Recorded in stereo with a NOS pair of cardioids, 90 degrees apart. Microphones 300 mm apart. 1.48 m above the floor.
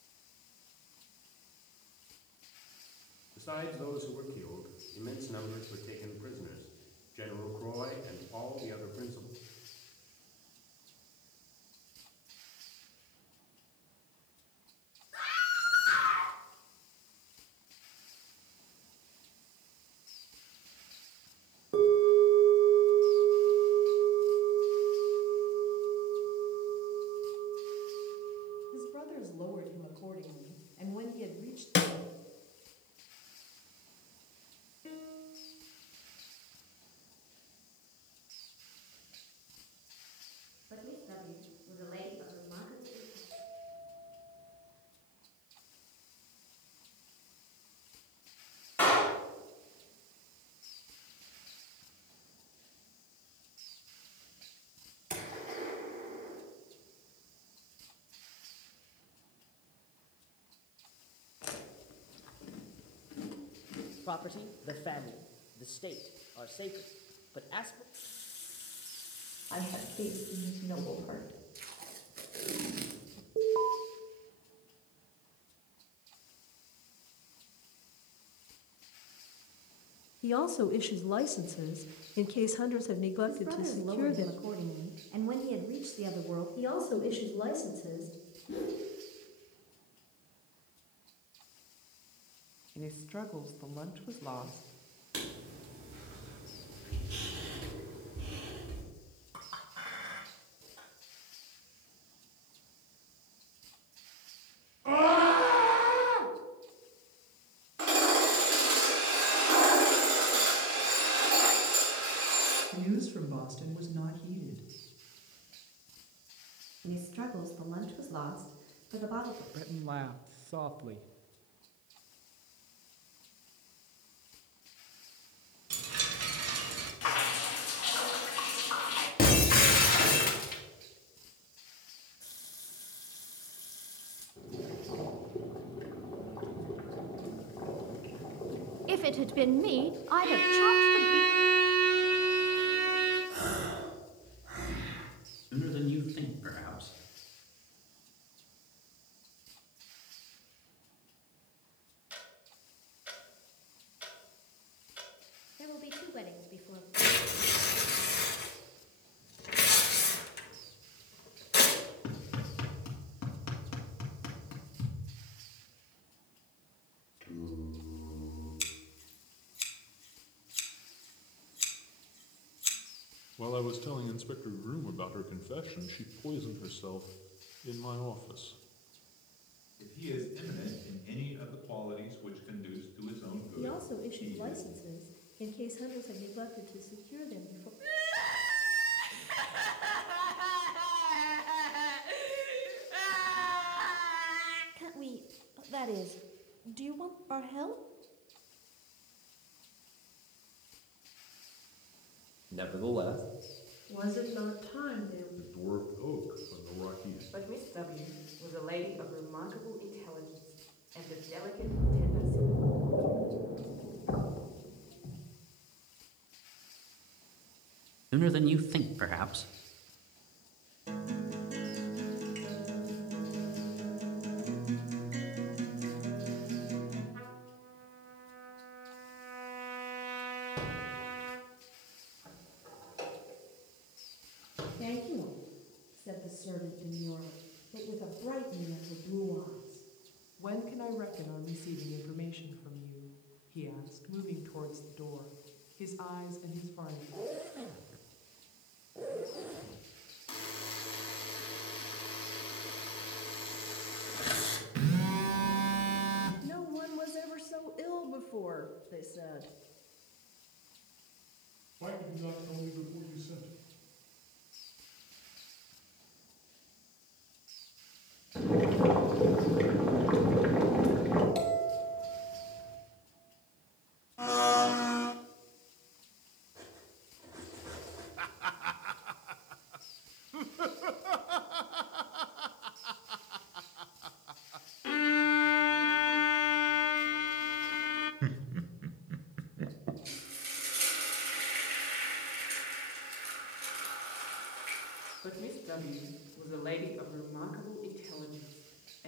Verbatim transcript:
Besides those who were killed, immense numbers were taken prisoners. General Croy and all the other principals. His brothers lowered him accordingly, and when he had reached the property, the family, the state are sacred, but as for... I have faith in his noble heart. He also issues licenses in case hunters have neglected to secure them accordingly, and when he had reached the other world, he also issues licenses. In his struggles, the lunch was lost. News from Boston was not heeded. In his struggles, the lunch was lost, for the bottle... Breton laughed softly. If it had been me, I'd have chopped the beef. Sooner than you think, perhaps. There will be two weddings before... While I was telling Inspector Groom about her confession, she poisoned herself in my office. If he is eminent in any of the qualities which conduce to his own good... He also issues licenses in case hunters have neglected to secure them before... Can't we... That is, do you want our help? Nevertheless, was it not time then? The dwarfed oak on the Rockies. But Miss W was a lady of remarkable intelligence and of delicate and tender sympathy. Sooner than you think, perhaps. Thank you, said the servant demurely, but with a brightening of her blue eyes. When can I reckon on receiving information from you? He asked, moving towards the door, his eyes and his varnish. No one was ever so ill before, they said. Why did you not tell me before you sent it? But Miss W was a lady of remarkable intelligence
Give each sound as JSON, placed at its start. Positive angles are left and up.
{"t": 3.4, "sound": "a man speaking", "azimuth_deg": 10, "distance_m": 1.7}
{"t": 15.1, "sound": "a scream", "azimuth_deg": 50, "distance_m": 2.5}
{"t": 21.7, "sound": "a bell", "azimuth_deg": -50, "distance_m": 1.5}
{"t": 28.7, "sound": "a woman speaking", "azimuth_deg": 25, "distance_m": 1.7}
{"t": 31.8, "sound": "a snare drum", "azimuth_deg": 40, "distance_m": 0.8}
{"t": 34.9, "sound": "a piano", "azimuth_deg": 20, "distance_m": 1.5}
{"t": 40.7, "sound": "a woman speaking", "azimuth_deg": -45, "distance_m": 2.0}
{"t": 43.3, "sound": "a bell", "azimuth_deg": -50, "distance_m": 3.0}
{"t": 48.8, "sound": "a clap", "azimuth_deg": 5, "distance_m": 3.5}
{"t": 55.1, "sound": "a gunshot", "azimuth_deg": -25, "distance_m": 2.0}
{"t": 61.4, "sound": "chewing", "azimuth_deg": 50, "distance_m": 1.0}
{"t": 64.1, "sound": "a man speaking", "azimuth_deg": 15, "distance_m": 0.7}
{"t": 67.9, "sound": "a running tap", "azimuth_deg": 35, "distance_m": 2.0}
{"t": 69.5, "sound": "a woman speaking", "azimuth_deg": 20, "distance_m": 2.0}
{"t": 71.5, "sound": "tape being pulled", "azimuth_deg": -30, "distance_m": 1.0}
{"t": 73.4, "sound": "an alarm", "azimuth_deg": -60, "distance_m": 0.9}
{"t": 80.2, "sound": "a woman speaking", "azimuth_deg": 65, "distance_m": 0.6}
{"t": 83.3, "sound": "a woman speaking", "azimuth_deg": -60, "distance_m": 0.8}
{"t": 86.6, "sound": "a woman speaking", "azimuth_deg": 45, "distance_m": 2.5}
{"t": 88.5, "sound": "a whoosh", "azimuth_deg": 40, "distance_m": 1.9}
{"t": 92.8, "sound": "a woman speaking", "azimuth_deg": 5, "distance_m": 1.0}
{"t": 95.1, "sound": "writing", "azimuth_deg": -50, "distance_m": 3.5}
{"t": 99.3, "sound": "a clink", "azimuth_deg": -15, "distance_m": 2.0}
{"t": 104.8, "sound": "a scream", "azimuth_deg": -50, "distance_m": 2.5}
{"t": 107.8, "sound": "hammering", "azimuth_deg": -50, "distance_m": 4.0}
{"t": 112.7, "sound": "a woman speaking", "azimuth_deg": -40, "distance_m": 2.0}
{"t": 116.8, "sound": "a woman speaking", "azimuth_deg": -60, "distance_m": 1.3}
{"t": 119.5, "sound": "a man speaking", "azimuth_deg": -40, "distance_m": 0.5}
{"t": 125.7, "sound": "a chime", "azimuth_deg": -55, "distance_m": 1.3}
{"t": 127.0, "sound": "dripping", "azimuth_deg": 50, "distance_m": 1.3}
{"t": 129.2, "sound": "breaking glass", "azimuth_deg": 30, "distance_m": 2.0}
{"t": 132.2, "sound": "a running tap", "azimuth_deg": 10, "distance_m": 1.4}
{"t": 134.4, "sound": "boiling", "azimuth_deg": 15, "distance_m": 2.0}
{"t": 138.9, "sound": "a woman speaking", "azimuth_deg": -60, "distance_m": 0.5}
{"t": 140.2, "sound": "a violin", "azimuth_deg": -70, "distance_m": 1.7}
{"t": 143.3, "sound": "a gasp", "azimuth_deg": -50, "distance_m": 2.0}
{"t": 145.5, "sound": "a man speaking", "azimuth_deg": 45, "distance_m": 2.5}
{"t": 152.1, "sound": "ticking", "azimuth_deg": -5, "distance_m": 1.8}
{"t": 155.6, "sound": "a woman speaking", "azimuth_deg": 25, "distance_m": 1.2}
{"t": 156.9, "sound": "tearing paper", "azimuth_deg": 35, "distance_m": 1.3}
{"t": 162.0, "sound": "hammering", "azimuth_deg": 60, "distance_m": 1.9}
{"t": 167.2, "sound": "singing", "azimuth_deg": 25, "distance_m": 2.5}
{"t": 168.6, "sound": "scissors", "azimuth_deg": 20, "distance_m": 1.6}
{"t": 173.4, "sound": "a man speaking", "azimuth_deg": 20, "distance_m": 0.8}
{"t": 179.8, "sound": "a man speaking", "azimuth_deg": 65, "distance_m": 2.5}
{"t": 183.6, "sound": "a woman speaking", "azimuth_deg": 25, "distance_m": 1.2}
{"t": 187.8, "sound": "crying", "azimuth_deg": -45, "distance_m": 0.9}
{"t": 194.8, "sound": "a woman speaking", "azimuth_deg": -20, "distance_m": 0.7}
{"t": 202.5, "sound": "a man speaking", "azimuth_deg": -15, "distance_m": 1.5}
{"t": 203.9, "sound": "a woman speaking", "azimuth_deg": 60, "distance_m": 2.5}
{"t": 205.4, "sound": "a man speaking", "azimuth_deg": 55, "distance_m": 0.9}
{"t": 207.3, "sound": "a woman speaking", "azimuth_deg": -10, "distance_m": 3.0}
{"t": 211.6, "sound": "a splash", "azimuth_deg": 40, "distance_m": 2.5}
{"t": 218.1, "sound": "a man speaking", "azimuth_deg": -60, "distance_m": 0.6}
{"t": 220.9, "sound": "a guitar", "azimuth_deg": -25, "distance_m": 1.3}
{"t": 227.1, "sound": "a trumpet", "azimuth_deg": -50, "distance_m": 1.5}
{"t": 230.6, "sound": "a rattle", "azimuth_deg": -15, "distance_m": 3.5}
{"t": 234.8, "sound": "a woman speaking", "azimuth_deg": 25, "distance_m": 1.4}
{"t": 240.4, "sound": "a woman speaking", "azimuth_deg": 65, "distance_m": 1.2}
{"t": 247.1, "sound": "a zipper", "azimuth_deg": -5, "distance_m": 0.6}
{"t": 250.3, "sound": "a buzzer", "azimuth_deg": 20, "distance_m": 1.3}
{"t": 254.8, "sound": "a phone buzzing", "azimuth_deg": -60, "distance_m": 1.1}
{"t": 256.4, "sound": "a woman speaking", "azimuth_deg": 30, "distance_m": 0.7}
{"t": 261.8, "sound": "a man speaking", "azimuth_deg": -60, "distance_m": 3.5}
{"t": 268.4, "sound": "boiling", "azimuth_deg": -5, "distance_m": 1.9}
{"t": 271.4, "sound": "a bell", "azimuth_deg": 5, "distance_m": 1.8}
{"t": 274.2, "sound": "a blender", "azimuth_deg": 10, "distance_m": 0.7}
{"t": 276.6, "sound": "cutlery clinking", "azimuth_deg": -10, "distance_m": 2.0}
{"t": 278.2, "sound": "laughter", "azimuth_deg": -50, "distance_m": 0.6}
{"t": 284.8, "sound": "a violin", "azimuth_deg": 55, "distance_m": 0.6}
{"t": 288.2, "sound": "laughter", "azimuth_deg": -45, "distance_m": 0.7}
{"t": 290.1, "sound": "frying", "azimuth_deg": -35, "distance_m": 3.0}
{"t": 295.2, "sound": "a woman speaking", "azimuth_deg": 35, "distance_m": 2.0}